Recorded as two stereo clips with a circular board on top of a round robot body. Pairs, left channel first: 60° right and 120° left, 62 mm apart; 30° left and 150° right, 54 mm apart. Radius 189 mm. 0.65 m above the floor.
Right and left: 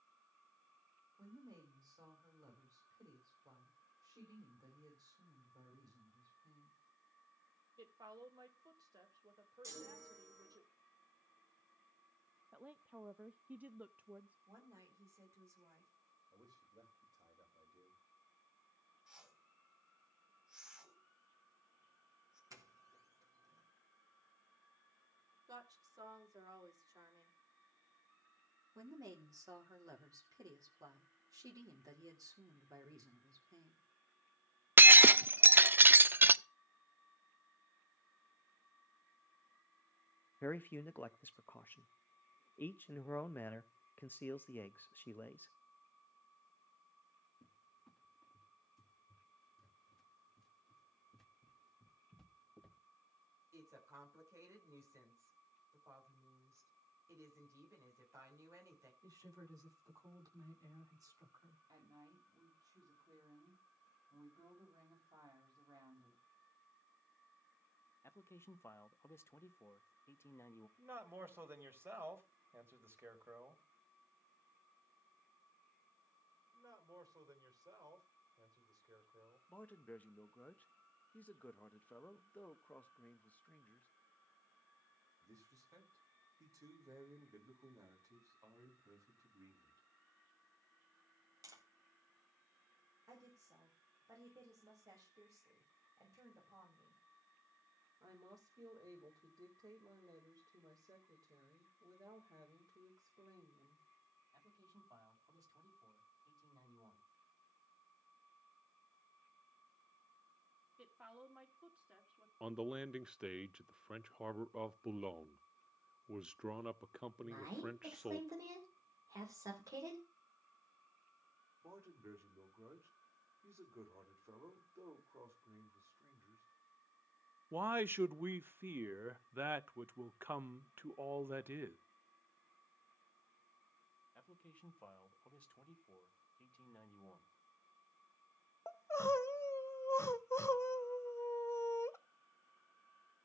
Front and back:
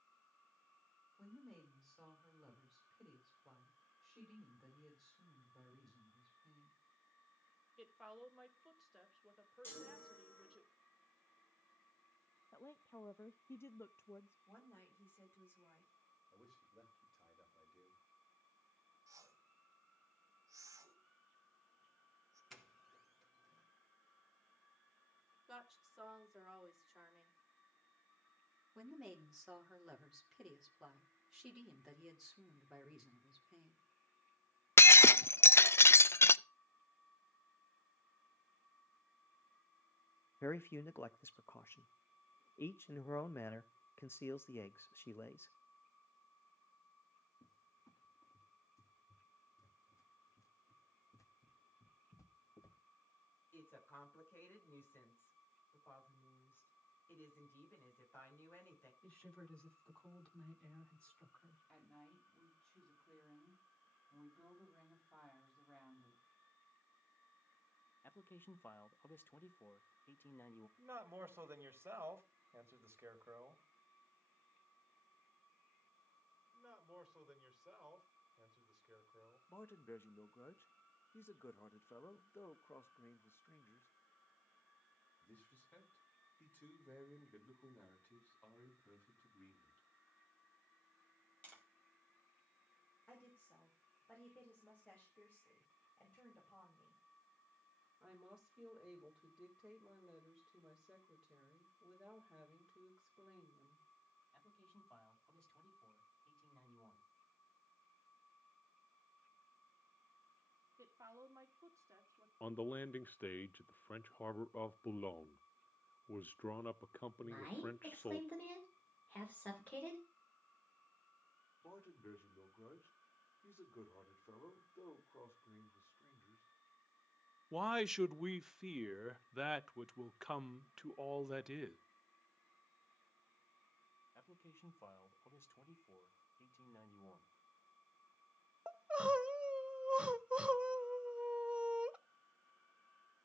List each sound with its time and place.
1.2 s a woman speaking: 110° left, 6.5 m
7.8 s a woman speaking: 120° left, 3.5 m
9.6 s a chime: 80° left, 5 m
12.5 s a woman speaking: 60° left, 0.8 m
14.5 s a woman speaking: 80° left, 4.5 m
16.3 s a man speaking: 115° left, 4.5 m
19.1 s a whoosh: 160° right, 1.1 m
22.5 s a doorbell: 115° left, 3.5 m
25.5 s a woman speaking: 125° left, 4 m
28.8 s a woman speaking: 125° left, 3.5 m
34.8 s breaking glass: 65° left, 0.6 m
40.4 s a man speaking: 5° right, 0.7 m
47.4 s a cupboard door: 25° left, 1.3 m
53.5 s a woman speaking: 80° left, 5.5 m
59.0 s a woman speaking: 95° left, 10 m
61.7 s a woman speaking: 110° left, 6 m
68.0 s a man speaking: 15° right, 1.1 m
70.8 s a man speaking: 170° left, 3 m
76.5 s a man speaking: 130° left, 4 m
79.5 s a man speaking: straight ahead, 1.2 m
85.2 s a man speaking: 90° left, 6 m
91.4 s tapping: 95° left, 3.5 m
93.1 s a woman speaking: 95° left, 6 m
98.0 s a woman speaking: 110° left, 4 m
104.3 s a man speaking: 100° left, 7 m
110.8 s a woman speaking: 170° right, 2.5 m
112.4 s a man speaking: 50° left, 0.7 m
117.2 s a woman speaking: 90° left, 4 m
121.6 s a man speaking: 75° left, 3.5 m
127.5 s a man speaking: 135° left, 0.9 m
134.2 s a man speaking: 5° left, 1.9 m
138.7 s crying: 85° right, 1.6 m